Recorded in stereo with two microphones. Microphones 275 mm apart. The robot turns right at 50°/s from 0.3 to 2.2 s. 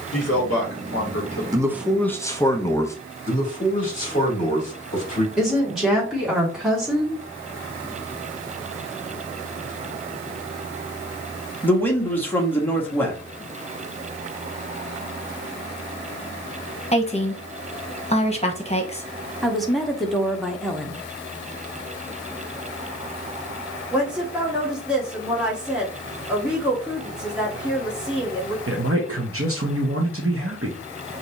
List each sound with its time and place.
0.1 s a man speaking: 65° left, 2.5 m; by 1.4 s 120° left, 2.5 m
1.5 s a man speaking: 20° right, 0.9 m; by 3.0 s 15° left, 0.9 m
3.3 s a man speaking: 30° left (ahead or behind), 3 m
5.4 s a woman speaking: centre (ahead or behind), 2.5 m
11.6 s a man speaking: 5° left (ahead or behind), 1.4 m
16.9 s a woman speaking: 25° left (ahead or behind), 0.8 m
19.4 s a woman speaking: centre (ahead or behind), 0.8 m
23.9 s a woman speaking: 5° right (ahead or behind), 1.8 m
28.7 s a man speaking: 55° right (ahead or behind), 0.8 m